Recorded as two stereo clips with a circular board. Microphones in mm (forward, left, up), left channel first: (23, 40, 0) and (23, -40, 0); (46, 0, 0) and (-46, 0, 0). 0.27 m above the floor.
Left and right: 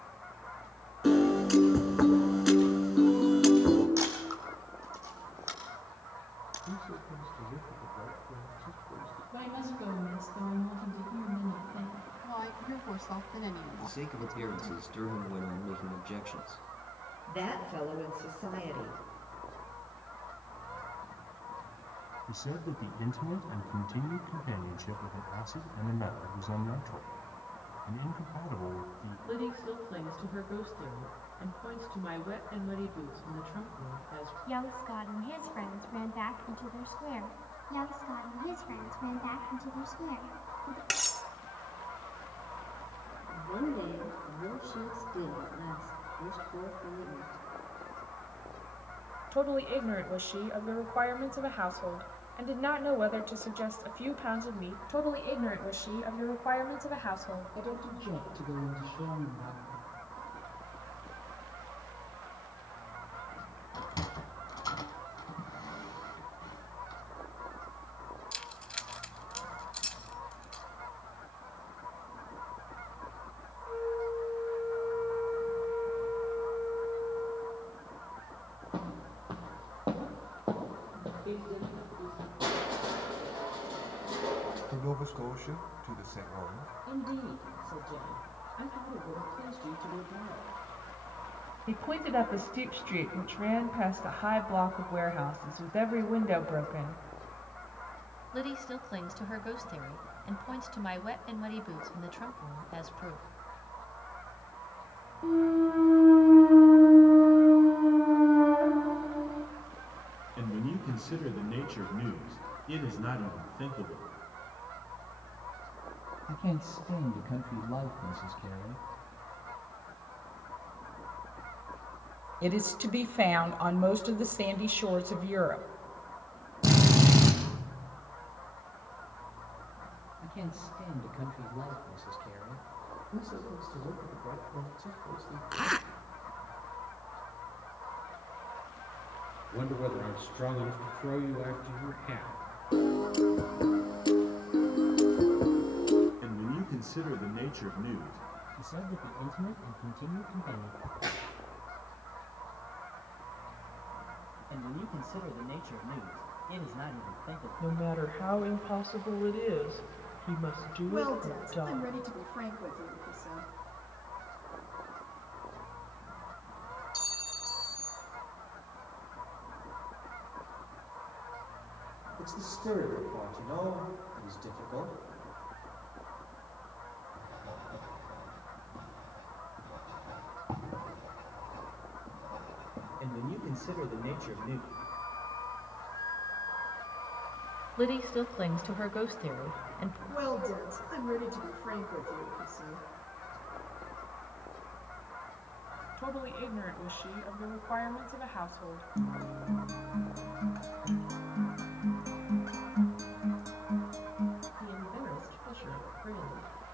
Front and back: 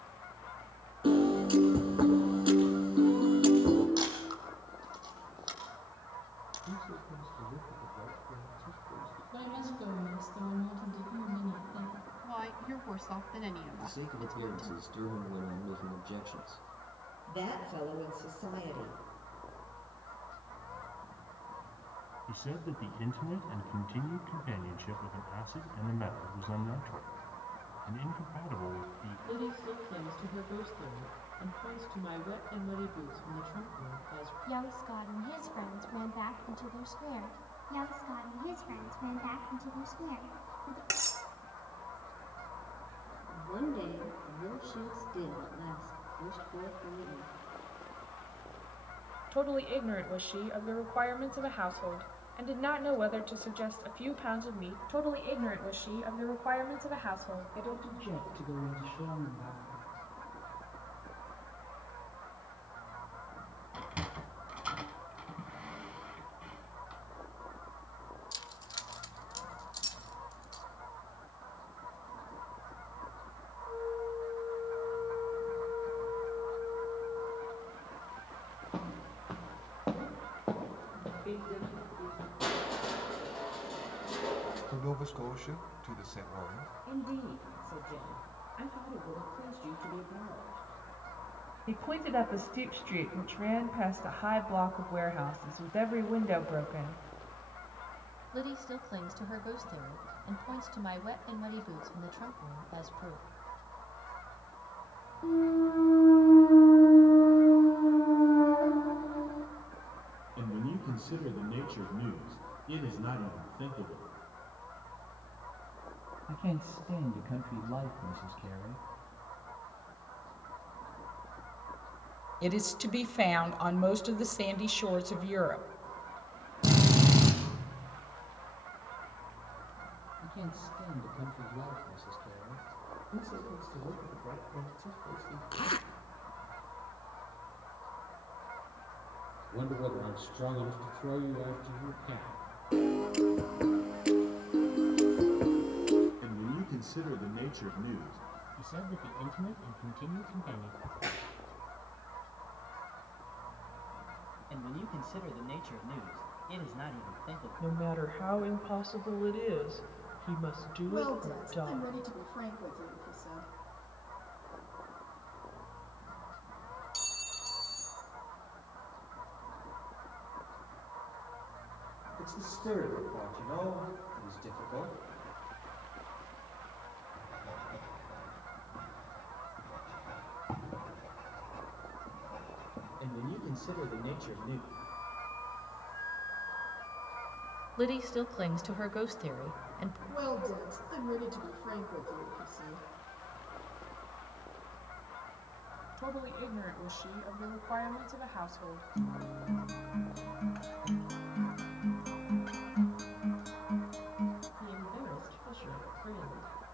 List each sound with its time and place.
1.0 s a piano: straight behind, 3 m
4.0 s a camera shutter: 145° right, 4.5 m
6.7 s a man speaking: 160° right, 3 m
9.3 s a woman speaking: 145° right, 10 m
12.2 s a woman speaking: 100° left, 1.8 m
13.7 s a man speaking: 165° left, 2 m
17.3 s a woman speaking: 160° right, 5 m
22.3 s a man speaking: 65° left, 1.7 m
29.3 s a woman speaking: 155° right, 4.5 m
34.5 s a woman speaking: 25° left, 2.5 m
37.7 s a woman speaking: 130° left, 2.5 m
40.9 s cutlery clinking: straight behind, 0.7 m
43.3 s a woman speaking: 50° left, 3 m
49.3 s a woman speaking: 120° right, 1.1 m
54.9 s a woman speaking: 125° left, 1.4 m
57.5 s a woman speaking: 70° right, 5.5 m
63.7 s a sliding door: 105° left, 1.2 m
68.3 s keys jangling: 15° left, 0.9 m
73.7 s a flute: 160° right, 5.5 m
78.7 s footsteps: 95° right, 5.5 m; by 82.3 s 70° right, 4.5 m
82.4 s crushing: 85° right, 9.5 m
84.7 s a man speaking: 105° right, 1.5 m
86.9 s a woman speaking: 110° right, 4 m
91.7 s a woman speaking: 135° right, 1.3 m
98.3 s a woman speaking: 175° left, 1.2 m
105.2 s a clunk: 15° right, 0.8 m
110.4 s a man speaking: 175° right, 3 m
116.3 s a man speaking: 125° left, 1.6 m
122.4 s a woman speaking: 90° right, 1.1 m
126.6 s a drill: 130° right, 3.5 m
130.2 s a man speaking: 170° right, 4.5 m
133.1 s a man speaking: 125° right, 5 m
135.5 s a zipper: 5° right, 0.7 m
139.5 s a man speaking: 160° left, 4.5 m
142.7 s a piano: 100° left, 1.3 m
146.2 s a man speaking: 135° right, 2.5 m
148.6 s a man speaking: 75° left, 1.4 m
150.8 s a crack: 125° right, 5.5 m
154.5 s a man speaking: 80° right, 1.5 m
157.6 s a woman speaking: 60° left, 1.4 m
160.9 s a woman speaking: 35° right, 3.5 m
166.9 s a clink: 95° left, 1.6 m
172.2 s a man speaking: 65° right, 9 m
177.2 s writing: 65° right, 7.5 m
183.0 s a man speaking: 40° right, 4.5 m
184.7 s a flute: 55° left, 1.9 m
187.8 s a woman speaking: 100° left, 1.2 m
190.1 s a woman speaking: 150° right, 4 m
196.0 s a woman speaking: 145° left, 1.4 m
198.9 s a guitar: 90° right, 0.9 m
204.6 s a woman speaking: 35° right, 4.5 m